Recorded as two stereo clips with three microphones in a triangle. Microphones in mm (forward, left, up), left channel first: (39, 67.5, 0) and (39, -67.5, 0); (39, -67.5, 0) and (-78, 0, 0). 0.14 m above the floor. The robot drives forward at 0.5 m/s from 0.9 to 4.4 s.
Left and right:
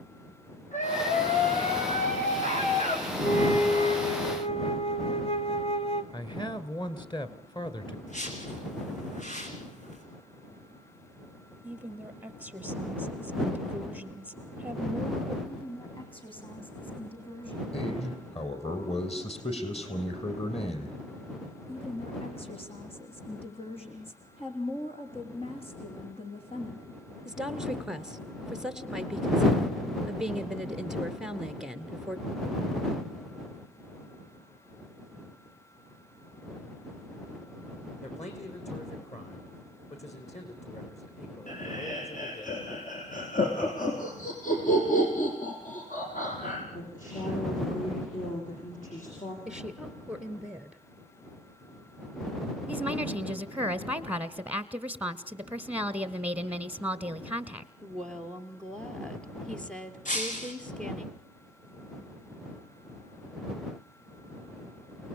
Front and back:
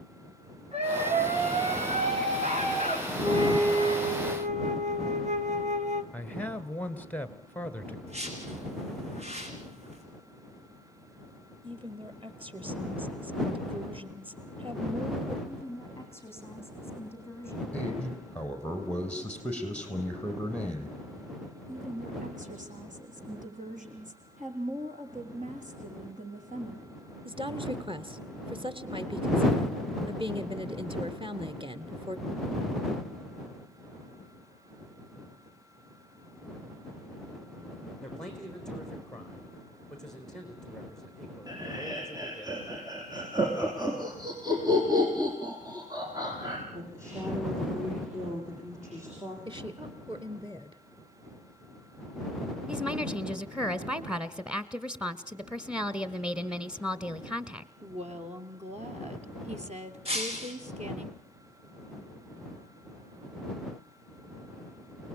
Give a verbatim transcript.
I have one step farther to go. Even their exercises and diversions have more even their exercises and diversions. Abe, however, was suspicious when he heard her name. Even their exercises and diversions have more of the masculine than the feminine. His daughter's request, for such it might be considered, of being admitted into her family again before... A plaintive and terrific crime, which was intended to represent equally the rage of the dead. With the shadow of the ill beneath his heart. Is she up or in bed? These minor changes occur as byproducts of active response to the personality of the maid in many small daily contacts. Well, I'm glad, he said, closely scanning.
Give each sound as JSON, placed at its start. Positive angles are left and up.
{"t": 0.7, "sound": "a scream", "azimuth_deg": 110, "distance_m": 7.5}
{"t": 3.2, "sound": "a flute", "azimuth_deg": 105, "distance_m": 1.2}
{"t": 6.1, "sound": "a man speaking", "azimuth_deg": 45, "distance_m": 1.8}
{"t": 8.1, "sound": "a whoosh", "azimuth_deg": 115, "distance_m": 5.5}
{"t": 11.6, "sound": "a woman speaking", "azimuth_deg": -165, "distance_m": 3.0}
{"t": 15.5, "sound": "a woman speaking", "azimuth_deg": 40, "distance_m": 6.5}
{"t": 17.7, "sound": "a man speaking", "azimuth_deg": 50, "distance_m": 5.0}
{"t": 21.7, "sound": "a woman speaking", "azimuth_deg": 135, "distance_m": 6.5}
{"t": 27.2, "sound": "a woman speaking", "azimuth_deg": -175, "distance_m": 2.0}
{"t": 38.0, "sound": "a man speaking", "azimuth_deg": 55, "distance_m": 7.0}
{"t": 41.5, "sound": "laughter", "azimuth_deg": 90, "distance_m": 5.0}
{"t": 46.7, "sound": "a woman speaking", "azimuth_deg": 80, "distance_m": 7.0}
{"t": 49.5, "sound": "a woman speaking", "azimuth_deg": -175, "distance_m": 2.5}
{"t": 52.7, "sound": "a woman speaking", "azimuth_deg": -145, "distance_m": 1.1}
{"t": 57.8, "sound": "a woman speaking", "azimuth_deg": 170, "distance_m": 2.5}
{"t": 60.0, "sound": "breaking glass", "azimuth_deg": 110, "distance_m": 5.0}